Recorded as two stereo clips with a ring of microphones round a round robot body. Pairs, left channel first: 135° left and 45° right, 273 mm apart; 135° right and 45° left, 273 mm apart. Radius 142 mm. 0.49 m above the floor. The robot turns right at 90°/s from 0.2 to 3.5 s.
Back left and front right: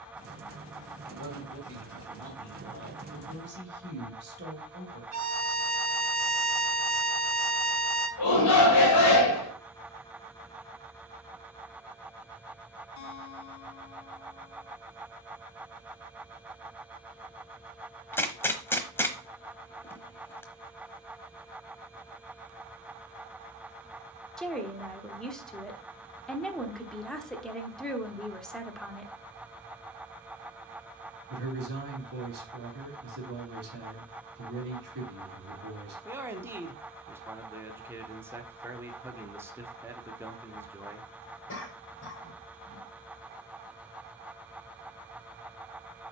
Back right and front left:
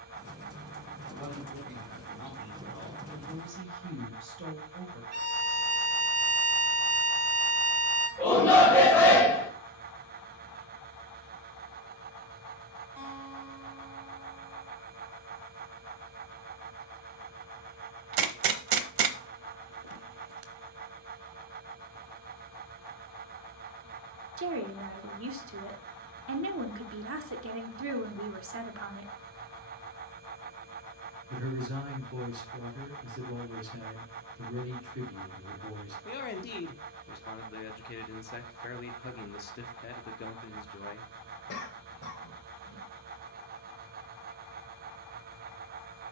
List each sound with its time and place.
1.1 s a man speaking: 60° right, 4 m; by 3.0 s 115° left, 4 m
3.1 s a woman speaking: 30° right, 3 m; by 5.0 s 5° left, 3 m
5.1 s a violin: 5° right, 4 m
8.2 s a shout: 145° left, 2.5 m
13.0 s a guitar: 130° left, 1.9 m
18.1 s a gunshot: 55° left, 0.9 m
24.4 s a woman speaking: 50° left, 1.2 m
31.3 s a man speaking: 5° left, 4 m
36.0 s a man speaking: 120° right, 1.1 m
41.5 s a cough: 175° left, 3 m